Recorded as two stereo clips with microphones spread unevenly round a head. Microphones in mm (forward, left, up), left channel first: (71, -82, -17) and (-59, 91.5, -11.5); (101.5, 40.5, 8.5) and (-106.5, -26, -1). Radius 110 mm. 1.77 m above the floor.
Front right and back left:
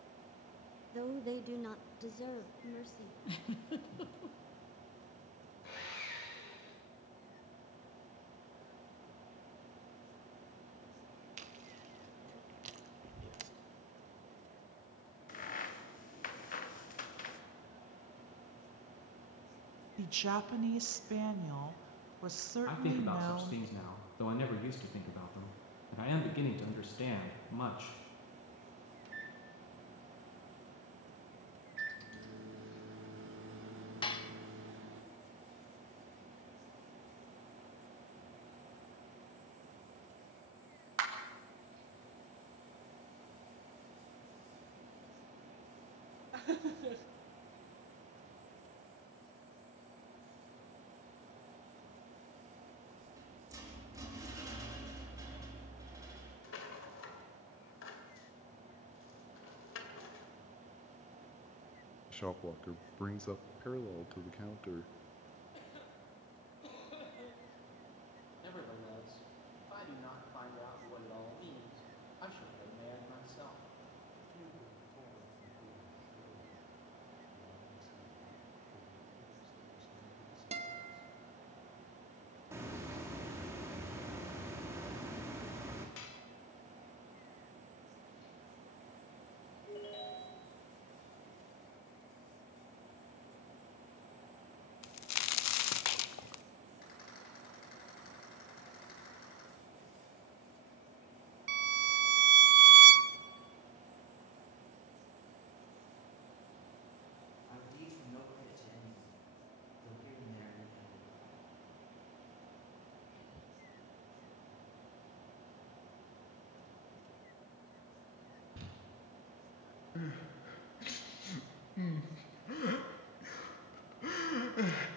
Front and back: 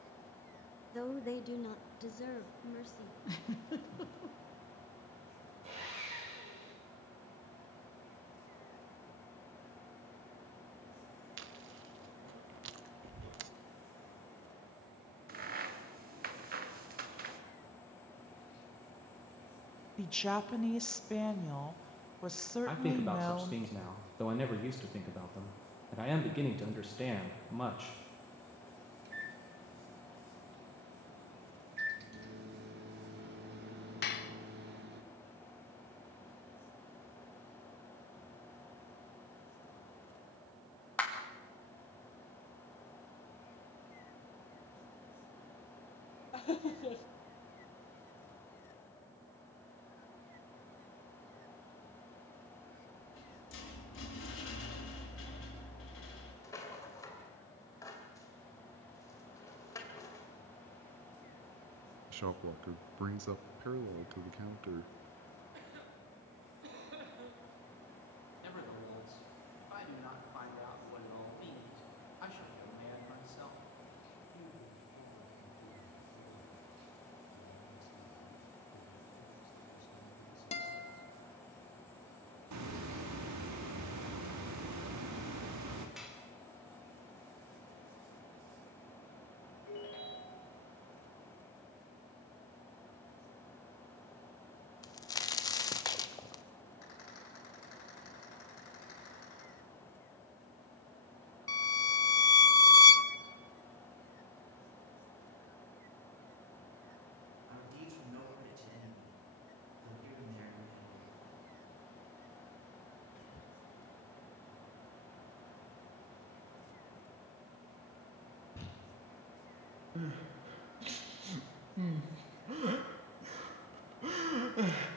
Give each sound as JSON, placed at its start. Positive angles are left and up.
{"t": 0.9, "sound": "a woman speaking", "azimuth_deg": 110, "distance_m": 0.7}
{"t": 3.2, "sound": "a giggle", "azimuth_deg": -25, "distance_m": 0.9}
{"t": 5.6, "sound": "sawing", "azimuth_deg": -100, "distance_m": 6.5}
{"t": 11.4, "sound": "chewing", "azimuth_deg": 175, "distance_m": 0.5}
{"t": 15.3, "sound": "a crack", "azimuth_deg": -110, "distance_m": 1.5}
{"t": 20.0, "sound": "a woman speaking", "azimuth_deg": 105, "distance_m": 1.0}
{"t": 22.7, "sound": "a man speaking", "azimuth_deg": -70, "distance_m": 1.8}
{"t": 29.1, "sound": "a microwave", "azimuth_deg": 155, "distance_m": 1.8}
{"t": 34.0, "sound": "dishes clattering", "azimuth_deg": 10, "distance_m": 1.1}
{"t": 41.0, "sound": "a clap", "azimuth_deg": 100, "distance_m": 2.5}
{"t": 46.3, "sound": "laughter", "azimuth_deg": 85, "distance_m": 0.8}
{"t": 52.9, "sound": "a rattle", "azimuth_deg": 50, "distance_m": 5.0}
{"t": 56.4, "sound": "a rattle", "azimuth_deg": -55, "distance_m": 2.5}
{"t": 62.1, "sound": "a man speaking", "azimuth_deg": -140, "distance_m": 0.8}
{"t": 65.5, "sound": "a cough", "azimuth_deg": -120, "distance_m": 3.0}
{"t": 68.4, "sound": "a man speaking", "azimuth_deg": 15, "distance_m": 4.5}
{"t": 74.3, "sound": "a man speaking", "azimuth_deg": 40, "distance_m": 4.0}
{"t": 80.5, "sound": "a guitar", "azimuth_deg": 75, "distance_m": 1.7}
{"t": 82.5, "sound": "a hiss", "azimuth_deg": -155, "distance_m": 3.0}
{"t": 86.0, "sound": "dishes clattering", "azimuth_deg": -75, "distance_m": 2.5}
{"t": 89.7, "sound": "a ringtone", "azimuth_deg": 15, "distance_m": 6.5}
{"t": 94.8, "sound": "a crack", "azimuth_deg": -55, "distance_m": 0.7}
{"t": 96.8, "sound": "a rattle", "azimuth_deg": 0, "distance_m": 9.0}
{"t": 101.5, "sound": "a violin", "azimuth_deg": 90, "distance_m": 0.6}
{"t": 107.5, "sound": "a man speaking", "azimuth_deg": -125, "distance_m": 6.0}
{"t": 113.2, "sound": "whispering", "azimuth_deg": 0, "distance_m": 0.8}
{"t": 118.6, "sound": "crumpling", "azimuth_deg": 95, "distance_m": 3.5}
{"t": 120.0, "sound": "crying", "azimuth_deg": -100, "distance_m": 1.9}